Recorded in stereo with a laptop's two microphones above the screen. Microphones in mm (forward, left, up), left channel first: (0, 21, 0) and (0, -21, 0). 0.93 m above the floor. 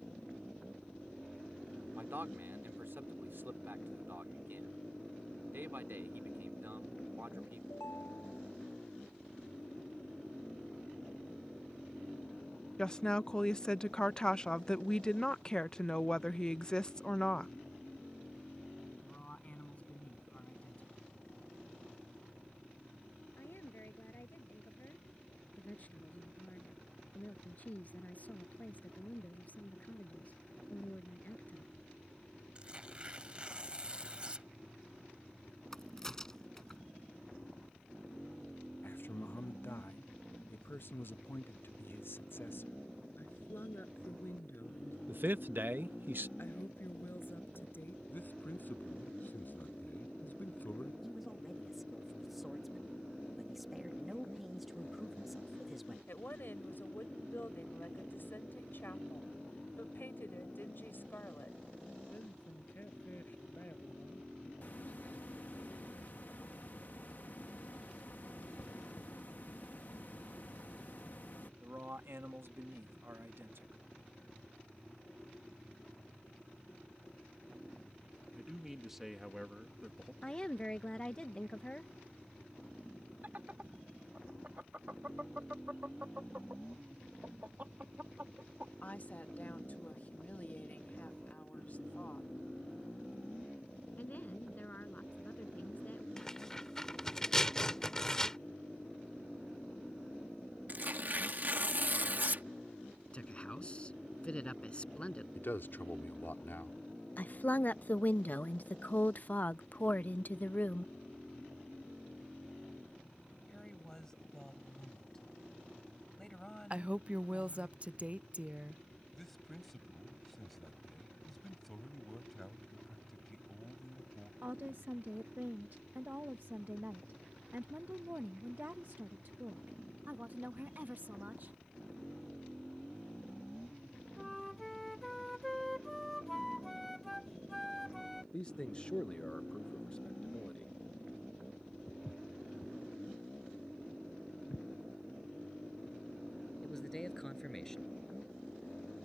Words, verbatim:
My dogman imperceptibly slipped back to the dog again. Day by day, he became dumb, quadrupedal. Just now, Kolya said to Kartashov that we did not care to know whether he exists or not. Raw animals beneath our identity. I am very glad I did think of her. The vegetables in the garden, the milk and cheese that I saw placed at the windows of some of the cottages allured my appetite. After Muhammad died, a person was appointed to be his successor. I flung up the window. The fifth day, he s- I hope your will's up to date. This principle, since that day, has been thorough. He was already a skillful swordsman, but he spared no pains to improve himself with his weapon. At one end was a wooden building like a dissenting chapel, but painted in dingy scarlet. Then some catfish Babylon. The raw animals beneath are identical. I do mean to say, however, that the whole... I am very glad I did think of her. I sat down to a humiliating half hour's thought. And then there are lots of other things that... Took a house, fitted up as splendid. It does trouble me a lot now. I flung up the window and the cold fog poured into the room. Harry was the moment. Later on... I hope your will's up to date, dear. This principle, since that day, has been thoroughly worked out in practically all the important... All day Sunday it rained, and all of Sunday night. And Monday morning, when Daddy started to work, I want to know her ever so much. These things surely are a proof of respectability. It was the day of confirmation.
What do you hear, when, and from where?
1.9 s a man speaking: 65° right (ahead or behind)
7.7 s a ringtone: 85° left
12.8 s a woman speaking: 20° left (ahead or behind)
19.0 s a man speaking: 30° left (ahead or behind)
23.4 s a woman speaking: 70° left (ahead or behind)
25.6 s a woman speaking: 40° left (ahead or behind)
32.5 s tearing paper: 30° right (ahead or behind)
35.7 s a crack: 10° left (ahead or behind)
38.8 s a man speaking: 60° left (ahead or behind)
43.2 s a woman speaking: 60° left (ahead or behind)
45.1 s a man speaking: 55° right (ahead or behind)
46.4 s a woman speaking: 55° left (ahead or behind)
48.1 s a man speaking: 50° left (ahead or behind)
51.0 s a man speaking: 5° right (ahead or behind)
56.1 s a woman speaking: 55° left (ahead or behind)
62.1 s a man speaking: 50° left (ahead or behind)
64.6 s a hiss: 50° left (ahead or behind)
71.6 s a man speaking: 70° right (ahead or behind)
78.3 s a man speaking: 5° right (ahead or behind)
80.2 s a woman speaking: 25° left (ahead or behind)
83.2 s laughter: 45° right (ahead or behind)
88.8 s a woman speaking: 45° left (ahead or behind)
94.0 s a woman speaking: 40° left (ahead or behind)
96.2 s tearing paper: 15° left (ahead or behind)
100.7 s tearing paper: 50° right (ahead or behind)
103.1 s a man speaking: 25° left (ahead or behind)
105.3 s a man speaking: 55° left (ahead or behind)
107.2 s a woman speaking: 45° left (ahead or behind)
113.5 s a woman speaking: 15° left (ahead or behind)
116.7 s a woman speaking: 30° right (ahead or behind)
119.1 s a man speaking: 5° left (ahead or behind)
124.4 s a woman speaking: 50° right (ahead or behind)
130.1 s a woman speaking: 45° right (ahead or behind)
134.2 s a flute: centre (ahead or behind)
138.3 s a man speaking: 25° left (ahead or behind)
141.9 s footsteps: 15° right (ahead or behind); by 146.0 s 70° left (ahead or behind)
146.6 s a man speaking: 10° left (ahead or behind)